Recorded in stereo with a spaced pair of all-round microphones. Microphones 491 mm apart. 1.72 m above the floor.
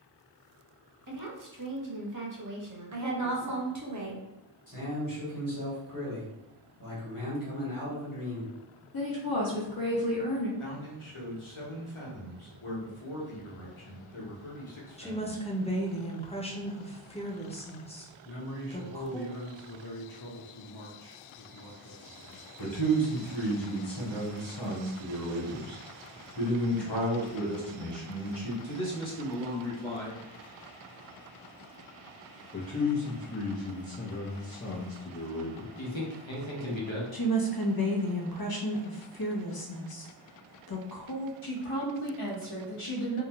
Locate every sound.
1.1 s a woman speaking: 40° right (ahead or behind), 0.9 m
2.9 s a woman speaking: 35° right (ahead or behind), 0.7 m
4.7 s a man speaking: 40° left (ahead or behind), 1.4 m
8.9 s a woman speaking: 45° left (ahead or behind), 0.7 m
10.6 s a man speaking: 75° left (ahead or behind), 0.9 m
15.0 s a woman speaking: 15° left (ahead or behind), 0.5 m
18.2 s a man speaking: 50° left (ahead or behind), 0.6 m
22.6 s a man speaking: 60° left (ahead or behind), 1.1 m
28.6 s a man speaking: 75° left (ahead or behind), 1.2 m
32.5 s a man speaking: 30° left (ahead or behind), 0.6 m
35.8 s a man speaking: 65° left (ahead or behind), 0.9 m
37.1 s a woman speaking: 50° left (ahead or behind), 0.6 m
41.4 s a woman speaking: 85° left, 0.9 m